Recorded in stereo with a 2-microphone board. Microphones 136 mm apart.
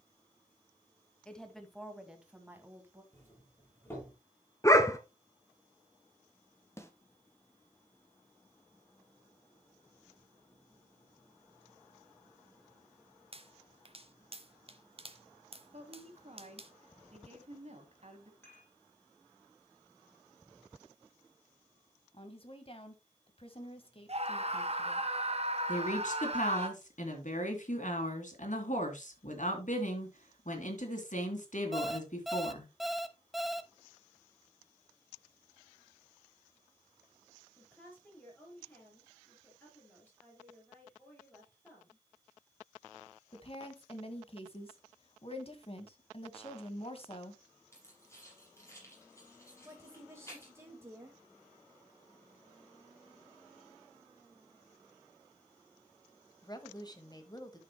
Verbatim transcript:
It had been forwarded from my old book. But when he cried, they gave him milk out of the... On his way down, the prisoner escaped from the constable. They reached the palace in a very few hours, and the horse, without bidding, went into the same stable as before. In clasping your own hand with your uppermost, either your right or your left thumb. The parents, in many cases, were indifferent, and the children more so. What does he wish you to do, dear? Revolution made little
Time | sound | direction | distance
1.2 | a woman speaking | 5° left (ahead or behind) | 1.9 m
3.1 | a doorbell | 15° left (ahead or behind) | 8.5 m
4.6 | a dog barking | 25° left (ahead or behind) | 1.1 m
6.8 | a snare drum | 20° left (ahead or behind) | 1.3 m
13.3 | a pop | 45° right (ahead or behind) | 1.1 m
15.7 | a woman speaking | 55° right (ahead or behind) | 2.5 m
18.4 | dishes clattering | 15° left (ahead or behind) | 9 m
22.1 | a woman speaking | 45° left (ahead or behind) | 1.6 m
24.1 | a scream | 50° right (ahead or behind) | 1.7 m
25.7 | a woman speaking | 65° left (ahead or behind) | 2.5 m
31.7 | an alarm clock | centre (ahead or behind) | 0.9 m
37.6 | a woman speaking | 15° left (ahead or behind) | 7.5 m
43.3 | a woman speaking | 45° left (ahead or behind) | 2.0 m
47.7 | keys jangling | 20° left (ahead or behind) | 6.5 m
49.6 | a woman speaking | 20° right (ahead or behind) | 1.5 m
56.4 | a woman speaking | 30° left (ahead or behind) | 1.6 m